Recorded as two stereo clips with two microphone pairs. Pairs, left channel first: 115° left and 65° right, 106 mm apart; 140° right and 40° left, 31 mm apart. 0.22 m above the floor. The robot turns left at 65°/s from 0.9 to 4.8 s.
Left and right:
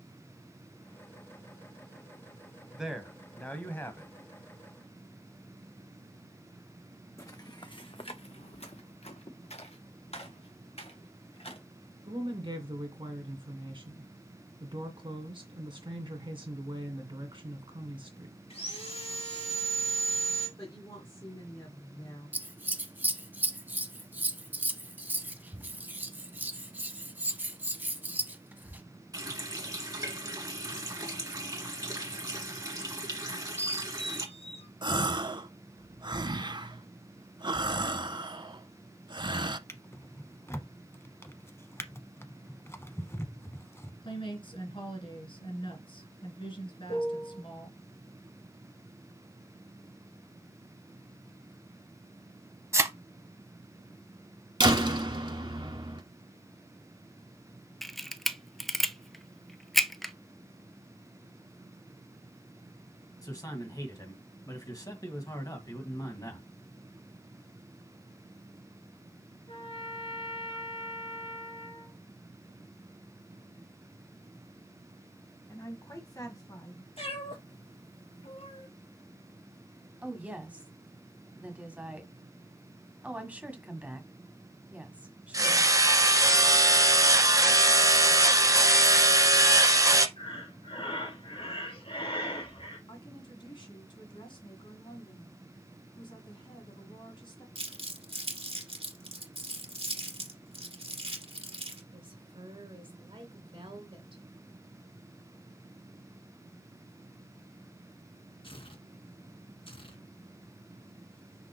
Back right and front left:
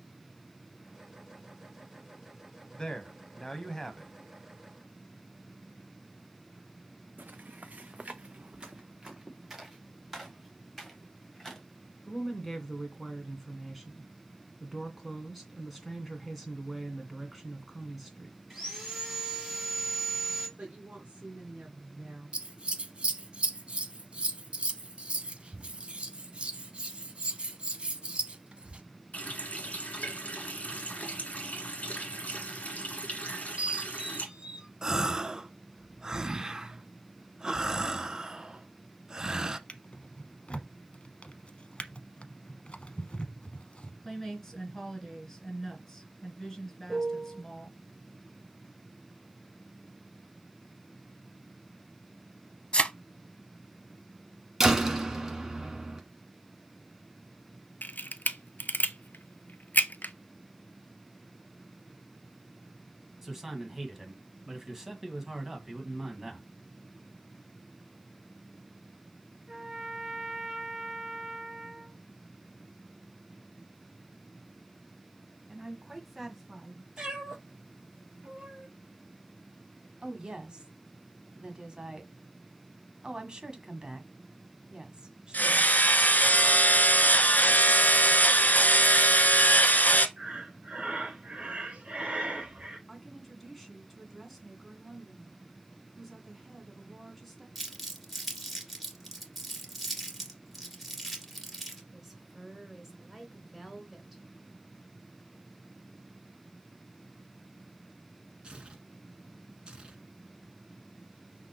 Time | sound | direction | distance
2.7 | a man speaking | 140° right | 1.1 m
7.2 | footsteps | 50° left | 0.9 m
12.1 | a woman speaking | 55° right | 2.5 m
18.5 | sawing | 115° left | 3 m
20.6 | a woman speaking | 80° left | 2 m
22.3 | scissors | straight ahead | 1.0 m
29.1 | a running tap | 115° right | 1.7 m
33.3 | a squeak | 95° left | 0.9 m
34.8 | a gasp | 30° right | 0.5 m
39.7 | a drawer | 175° left | 0.8 m
44.0 | a woman speaking | 140° left | 2.5 m
46.9 | a piano | 125° left | 1.1 m
52.7 | a thud | 110° right | 0.6 m
54.6 | a door slam | 35° right | 1.2 m
57.8 | a camera shutter | 155° right | 0.5 m
63.2 | a man speaking | 110° left | 1.8 m
69.5 | a trumpet | 110° left | 3.5 m
75.5 | a woman speaking | 115° left | 1.6 m
77.0 | a cat meowing | 105° left | 2.5 m
80.0 | a woman speaking | straight ahead | 1.5 m
85.3 | hammering | 120° right | 0.8 m
90.2 | breathing | 85° left | 2.5 m
92.9 | a woman speaking | 130° left | 2.5 m
97.5 | crumpling | 55° right | 2 m
101.9 | a woman speaking | 50° right | 2.5 m
108.4 | tearing paper | 90° left | 1.3 m